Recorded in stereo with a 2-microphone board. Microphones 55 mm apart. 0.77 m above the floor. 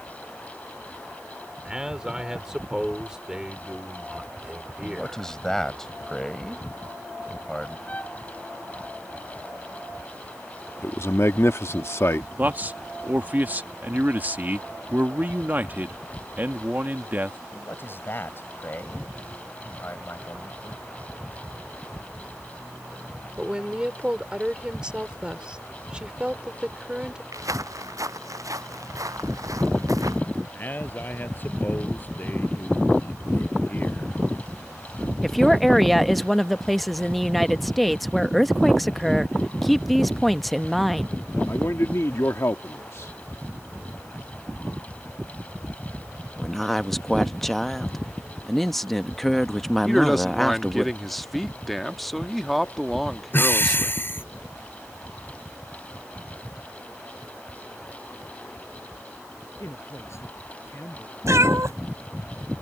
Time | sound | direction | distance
1.6 | a man speaking | 15° right (ahead or behind) | ?
4.8 | a man speaking | 10° left (ahead or behind) | ?
7.9 | a trumpet | 25° left (ahead or behind) | ?
10.8 | a man speaking | 50° left (ahead or behind) | ?
12.4 | a man speaking | 30° right (ahead or behind) | ?
17.5 | a man speaking | 45° left (ahead or behind) | ?
23.4 | a woman speaking | 15° right (ahead or behind) | ?
27.3 | footsteps | 80° right | ?
30.6 | a man speaking | 35° left (ahead or behind) | ?
35.2 | a woman speaking | centre (ahead or behind) | ?
41.5 | a man speaking | 55° left (ahead or behind) | ?
46.4 | a woman speaking | 5° left (ahead or behind) | ?
49.9 | a man speaking | centre (ahead or behind) | ?
53.3 | breathing | 45° left (ahead or behind) | ?
59.6 | a man speaking | 55° left (ahead or behind) | ?
61.3 | a cat meowing | 65° right (ahead or behind) | ?